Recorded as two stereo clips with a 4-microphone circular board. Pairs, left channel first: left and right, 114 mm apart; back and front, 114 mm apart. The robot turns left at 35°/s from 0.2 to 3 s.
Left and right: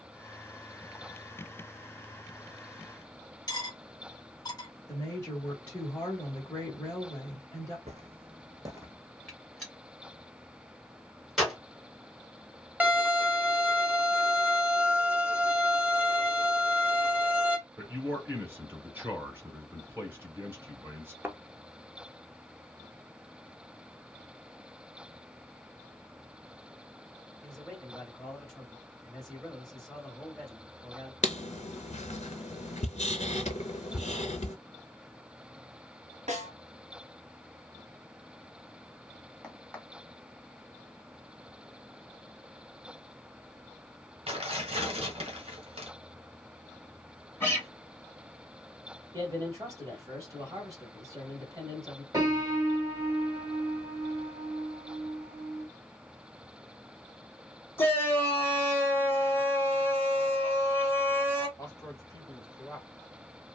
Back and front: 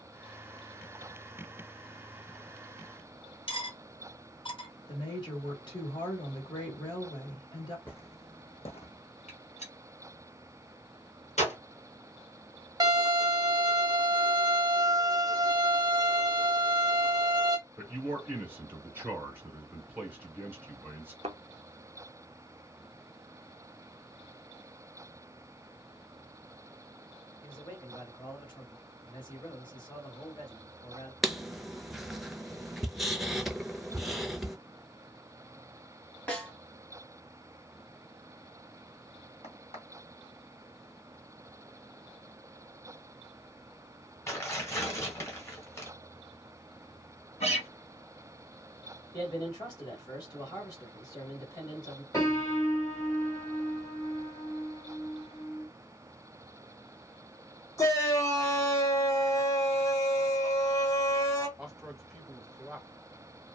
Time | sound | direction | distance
3.5 | cutlery clinking | 140° left | 1.1 m
4.9 | a woman speaking | 155° left | 1.3 m
7.9 | footsteps | 110° right | 0.9 m
9.3 | a gunshot | straight behind | 1.5 m
12.8 | a violin | 25° right | 0.6 m
17.8 | a man speaking | 50° right | 1.4 m
21.2 | a thud | 20° right | 0.6 m
27.4 | a man speaking | 175° left | 1.7 m
31.2 | writing | 90° left | 0.7 m
36.3 | a snare drum | 105° right | 1.1 m
39.4 | a crack | 175° left | 1.5 m
44.3 | tearing paper | 115° right | 1.3 m
47.4 | a guitar | 165° left | 1.4 m
49.1 | a man speaking | 140° right | 1.3 m
52.1 | a piano | 135° right | 1.8 m
57.8 | a shout | 145° left | 1.2 m
61.6 | a man speaking | 90° left | 1.3 m